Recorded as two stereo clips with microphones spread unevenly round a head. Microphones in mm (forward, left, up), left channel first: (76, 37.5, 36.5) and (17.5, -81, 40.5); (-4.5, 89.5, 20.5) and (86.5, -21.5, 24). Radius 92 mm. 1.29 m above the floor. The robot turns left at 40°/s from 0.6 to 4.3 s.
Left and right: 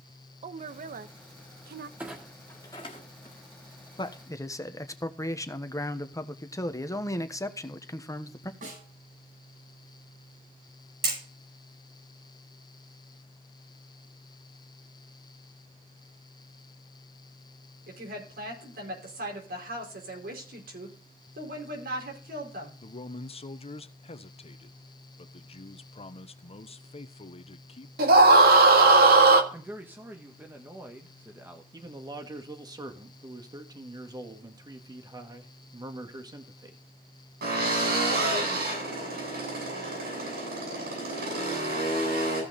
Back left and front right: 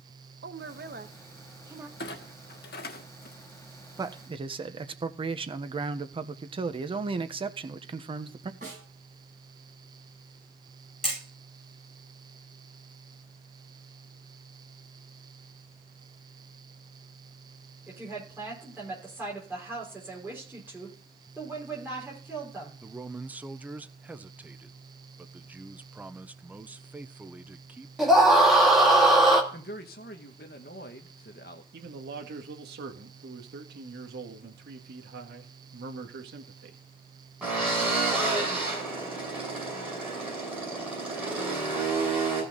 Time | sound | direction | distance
0.4 | a woman speaking | 80° right | 1.0 m
2.0 | a clunk | 165° left | 1.3 m
4.0 | a man speaking | 10° left | 1.2 m
8.6 | a snare drum | 105° right | 7.5 m
11.0 | hammering | 140° right | 6 m
17.9 | a woman speaking | 130° right | 4.5 m
22.8 | a man speaking | 30° left | 1.0 m
28.0 | a scream | 140° right | 2.0 m
29.5 | a man speaking | 165° left | 1.4 m
31.7 | a man speaking | 55° right | 1.8 m
37.4 | a drill | 135° right | 7 m